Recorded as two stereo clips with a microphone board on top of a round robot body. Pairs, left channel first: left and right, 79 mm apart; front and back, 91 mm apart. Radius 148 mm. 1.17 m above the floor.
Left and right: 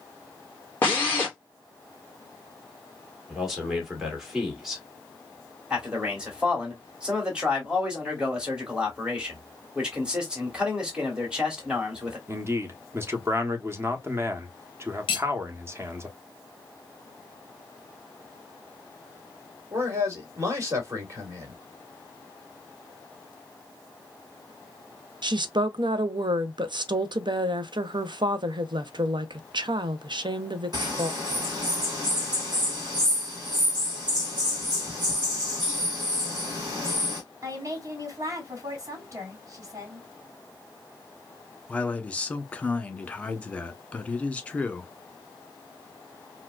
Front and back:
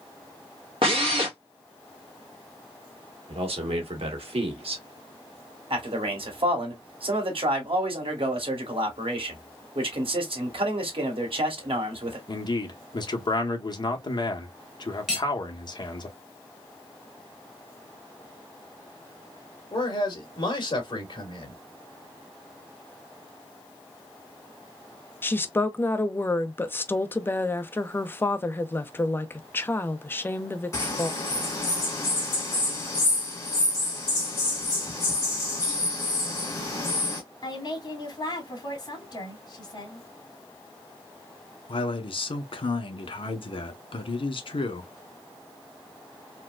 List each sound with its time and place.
0.8 s a drill: 160° left, 0.5 m
3.3 s a man speaking: straight behind, 1.6 m
5.7 s a man speaking: 170° right, 1.9 m
12.3 s a man speaking: 35° right, 1.2 m
15.1 s cutlery clinking: 95° left, 0.6 m
19.7 s a man speaking: 40° right, 2.5 m
25.2 s a woman speaking: 70° right, 0.6 m
30.7 s a bird: 60° right, 1.9 m
37.4 s a woman speaking: 45° right, 2.5 m
41.7 s a man speaking: 15° left, 1.1 m